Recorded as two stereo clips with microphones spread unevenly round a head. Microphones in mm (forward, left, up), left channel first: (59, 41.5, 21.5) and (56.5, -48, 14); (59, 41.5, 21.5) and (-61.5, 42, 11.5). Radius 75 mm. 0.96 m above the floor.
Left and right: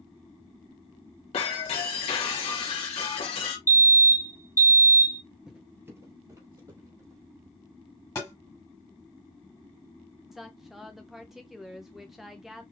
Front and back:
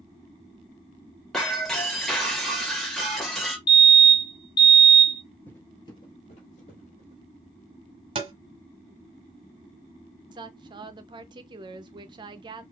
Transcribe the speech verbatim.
Such are the particulars which I gather.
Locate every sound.
1.3 s breaking glass: 85° left, 1.5 m
3.7 s a fire alarm: 50° right, 1.8 m
5.5 s footsteps: straight ahead, 0.9 m; by 7.2 s 40° right, 2.5 m
8.2 s tapping: 145° left, 1.2 m
10.3 s a woman speaking: 170° right, 0.6 m